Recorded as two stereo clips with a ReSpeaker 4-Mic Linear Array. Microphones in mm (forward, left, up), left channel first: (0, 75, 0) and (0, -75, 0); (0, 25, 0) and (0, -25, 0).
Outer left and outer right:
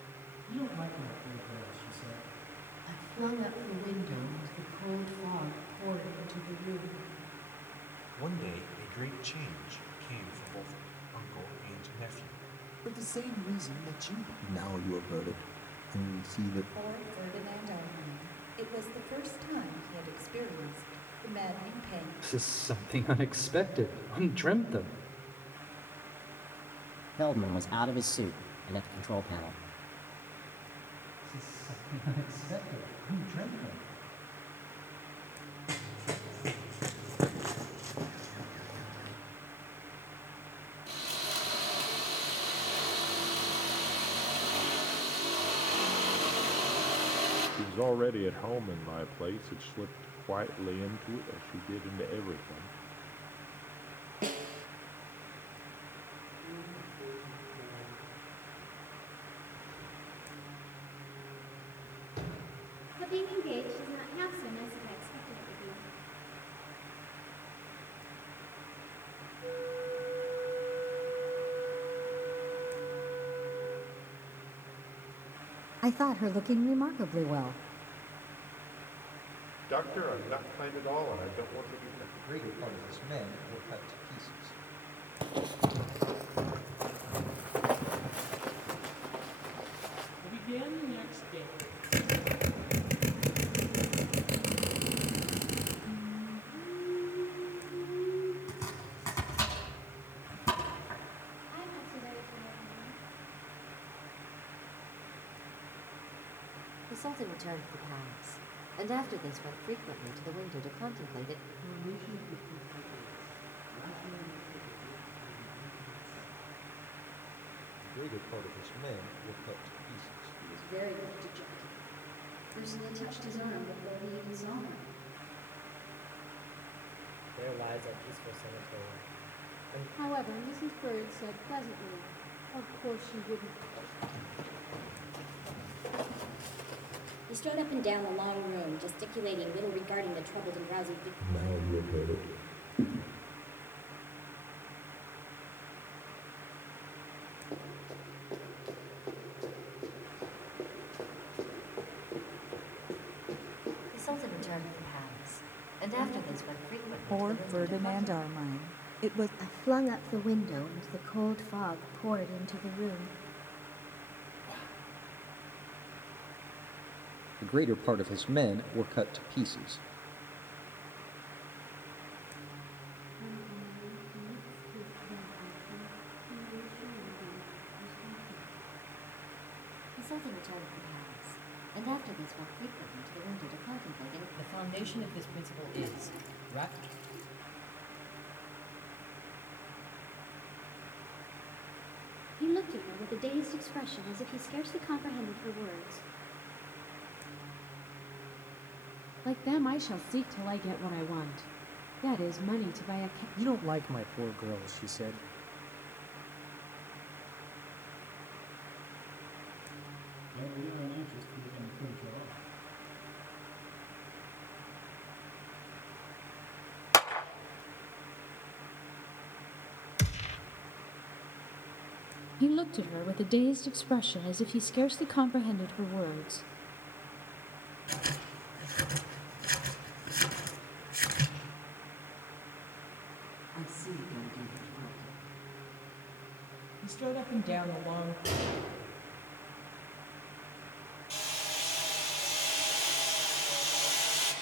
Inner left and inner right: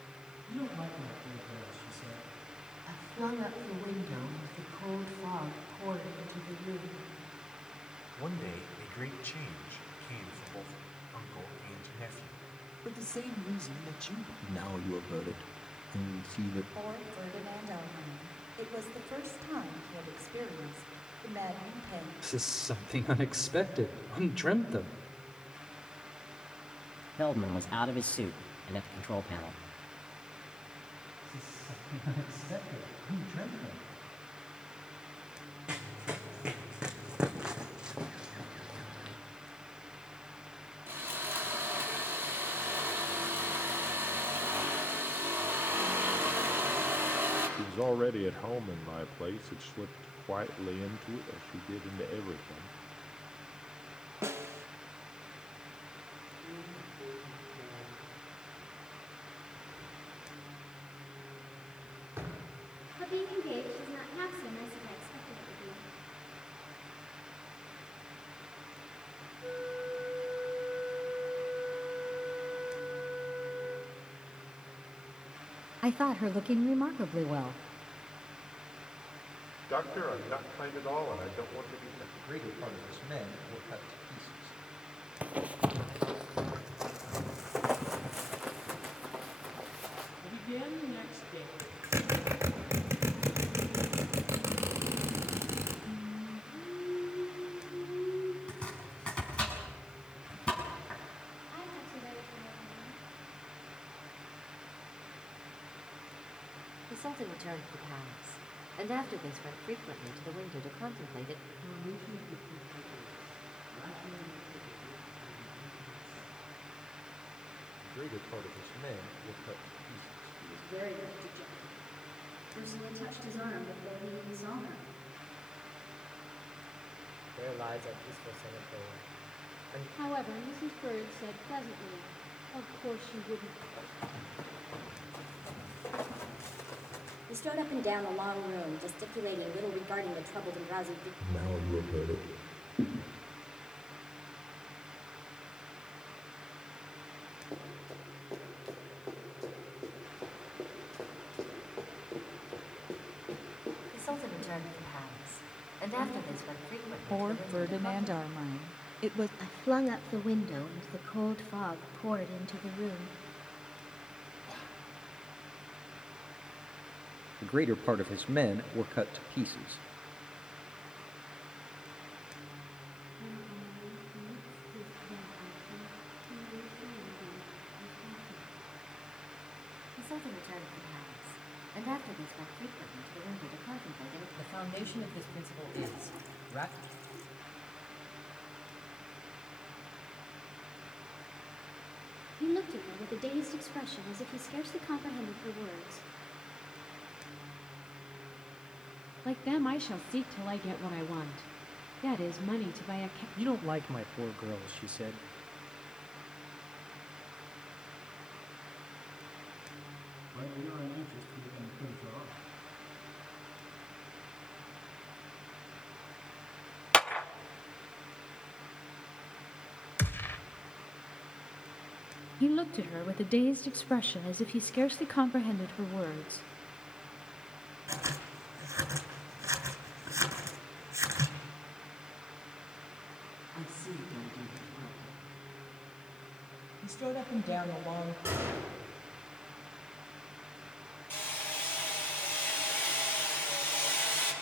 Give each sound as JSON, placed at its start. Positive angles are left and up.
{"t": 0.5, "sound": "a man speaking", "side_deg": -10, "distance_m": 7.5}
{"t": 2.9, "sound": "a woman speaking", "side_deg": -60, "distance_m": 5.0}
{"t": 8.2, "sound": "a man speaking", "side_deg": 45, "distance_m": 3.0}
{"t": 12.8, "sound": "a man speaking", "side_deg": 25, "distance_m": 1.9}
{"t": 14.4, "sound": "a man speaking", "side_deg": 25, "distance_m": 1.1}
{"t": 16.8, "sound": "a woman speaking", "side_deg": -65, "distance_m": 3.0}
{"t": 22.2, "sound": "a man speaking", "side_deg": 5, "distance_m": 1.3}
{"t": 27.2, "sound": "a man speaking", "side_deg": 25, "distance_m": 1.0}
{"t": 31.2, "sound": "a man speaking", "side_deg": -20, "distance_m": 5.5}
{"t": 35.7, "sound": "running footsteps", "side_deg": -20, "distance_m": 3.5}
{"t": 40.9, "sound": "sawing", "side_deg": -50, "distance_m": 7.5}
{"t": 47.6, "sound": "a man speaking", "side_deg": 10, "distance_m": 0.6}
{"t": 54.2, "sound": "a snare drum", "side_deg": -60, "distance_m": 0.8}
{"t": 56.4, "sound": "a drawer", "side_deg": -50, "distance_m": 10.0}
{"t": 63.0, "sound": "a woman speaking", "side_deg": 50, "distance_m": 9.0}
{"t": 69.4, "sound": "a flute", "side_deg": -35, "distance_m": 2.0}
{"t": 75.8, "sound": "a woman speaking", "side_deg": -20, "distance_m": 0.7}
{"t": 79.7, "sound": "a man speaking", "side_deg": 65, "distance_m": 3.5}
{"t": 82.2, "sound": "a man speaking", "side_deg": -25, "distance_m": 4.5}
{"t": 85.2, "sound": "running footsteps", "side_deg": -35, "distance_m": 0.8}
{"t": 90.2, "sound": "a woman speaking", "side_deg": 55, "distance_m": 6.5}
{"t": 91.6, "sound": "a zipper", "side_deg": -65, "distance_m": 3.0}
{"t": 95.8, "sound": "singing", "side_deg": 40, "distance_m": 9.0}
{"t": 98.5, "sound": "chopping", "side_deg": 20, "distance_m": 8.0}
{"t": 101.5, "sound": "a woman speaking", "side_deg": 15, "distance_m": 4.5}
{"t": 106.9, "sound": "a woman speaking", "side_deg": -25, "distance_m": 1.6}
{"t": 111.5, "sound": "a man speaking", "side_deg": -30, "distance_m": 7.5}
{"t": 117.8, "sound": "a man speaking", "side_deg": 50, "distance_m": 2.0}
{"t": 120.4, "sound": "a woman speaking", "side_deg": -50, "distance_m": 8.5}
{"t": 127.4, "sound": "a man speaking", "side_deg": -65, "distance_m": 2.5}
{"t": 130.0, "sound": "a woman speaking", "side_deg": 20, "distance_m": 1.4}
{"t": 133.6, "sound": "running footsteps", "side_deg": 40, "distance_m": 6.0}
{"t": 137.3, "sound": "a woman speaking", "side_deg": -60, "distance_m": 2.0}
{"t": 141.2, "sound": "a man speaking", "side_deg": -65, "distance_m": 2.5}
{"t": 142.8, "sound": "a thud", "side_deg": 20, "distance_m": 4.0}
{"t": 147.5, "sound": "running footsteps", "side_deg": -5, "distance_m": 9.5}
{"t": 153.9, "sound": "a woman speaking", "side_deg": 50, "distance_m": 3.5}
{"t": 157.1, "sound": "a woman speaking", "side_deg": -15, "distance_m": 0.5}
{"t": 159.4, "sound": "a woman speaking", "side_deg": 20, "distance_m": 1.1}
{"t": 164.4, "sound": "whispering", "side_deg": 10, "distance_m": 1.0}
{"t": 167.4, "sound": "a man speaking", "side_deg": -30, "distance_m": 0.7}
{"t": 173.2, "sound": "a woman speaking", "side_deg": -35, "distance_m": 7.5}
{"t": 180.0, "sound": "a woman speaking", "side_deg": -35, "distance_m": 1.6}
{"t": 184.3, "sound": "a man speaking", "side_deg": 50, "distance_m": 3.0}
{"t": 185.7, "sound": "a toilet flushing", "side_deg": -60, "distance_m": 3.5}
{"t": 192.4, "sound": "a woman speaking", "side_deg": 5, "distance_m": 1.5}
{"t": 199.2, "sound": "a woman speaking", "side_deg": 25, "distance_m": 1.0}
{"t": 203.4, "sound": "a man speaking", "side_deg": -25, "distance_m": 0.8}
{"t": 210.3, "sound": "a man speaking", "side_deg": -70, "distance_m": 5.5}
{"t": 216.9, "sound": "a clap", "side_deg": 20, "distance_m": 0.9}
{"t": 220.0, "sound": "a gunshot", "side_deg": 45, "distance_m": 0.7}
{"t": 222.4, "sound": "a woman speaking", "side_deg": 30, "distance_m": 0.9}
{"t": 227.9, "sound": "scissors", "side_deg": -80, "distance_m": 2.5}
{"t": 233.5, "sound": "a woman speaking", "side_deg": 15, "distance_m": 9.0}
{"t": 236.8, "sound": "a woman speaking", "side_deg": 75, "distance_m": 3.5}
{"t": 238.2, "sound": "a gunshot", "side_deg": -50, "distance_m": 9.5}
{"t": 241.1, "sound": "hammering", "side_deg": 40, "distance_m": 7.5}